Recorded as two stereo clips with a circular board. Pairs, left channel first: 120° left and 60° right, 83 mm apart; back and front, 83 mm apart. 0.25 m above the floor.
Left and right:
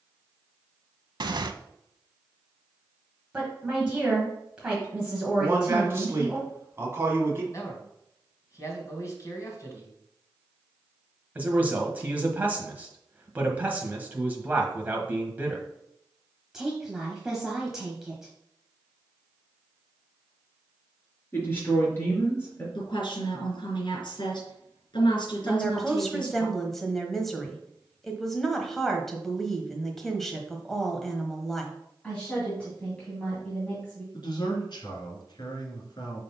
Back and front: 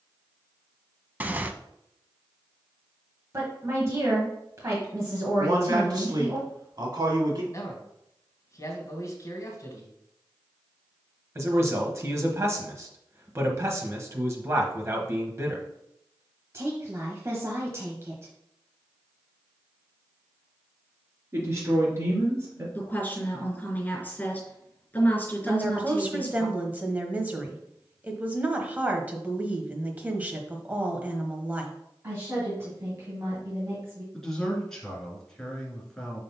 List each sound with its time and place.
1.2 s tearing paper: 70° right, 0.5 m
3.3 s a woman speaking: 10° left, 1.7 m
5.4 s a man speaking: 10° right, 2 m
7.5 s a man speaking: 150° left, 2 m
11.3 s a man speaking: 10° right, 1.1 m
16.5 s a woman speaking: 20° left, 1.0 m
21.3 s a woman speaking: 60° left, 3.5 m
22.8 s a woman speaking: 110° left, 3.5 m
25.5 s a woman speaking: 35° left, 1.1 m
32.0 s a woman speaking: 45° left, 2 m
34.1 s a man speaking: 95° left, 2.5 m